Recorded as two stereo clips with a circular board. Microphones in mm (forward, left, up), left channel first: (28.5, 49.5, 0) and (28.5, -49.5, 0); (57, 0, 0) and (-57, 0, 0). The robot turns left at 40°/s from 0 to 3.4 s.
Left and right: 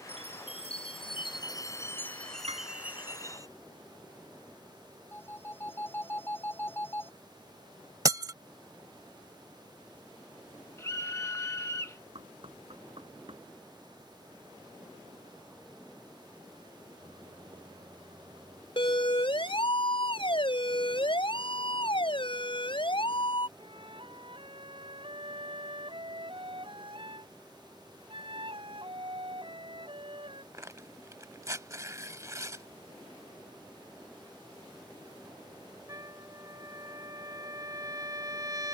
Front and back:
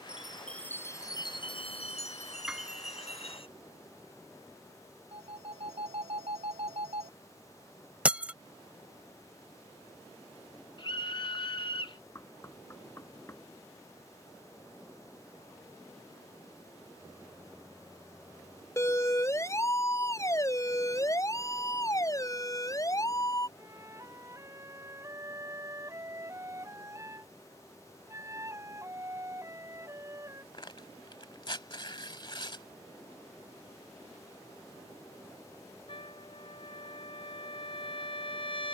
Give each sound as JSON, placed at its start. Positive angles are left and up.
{"t": 0.1, "sound": "a chime", "azimuth_deg": 100}
{"t": 2.5, "sound": "a piano", "azimuth_deg": -95}
{"t": 5.1, "sound": "a phone ringing", "azimuth_deg": 160}
{"t": 8.1, "sound": "breaking glass", "azimuth_deg": -105}
{"t": 10.8, "sound": "a scream", "azimuth_deg": 35}
{"t": 12.2, "sound": "knocking", "azimuth_deg": -65}
{"t": 17.0, "sound": "a microwave", "azimuth_deg": -120}
{"t": 18.8, "sound": "a siren", "azimuth_deg": 65}
{"t": 23.6, "sound": "a flute", "azimuth_deg": -115}
{"t": 30.5, "sound": "tearing paper", "azimuth_deg": -35}
{"t": 35.9, "sound": "a trumpet", "azimuth_deg": -35}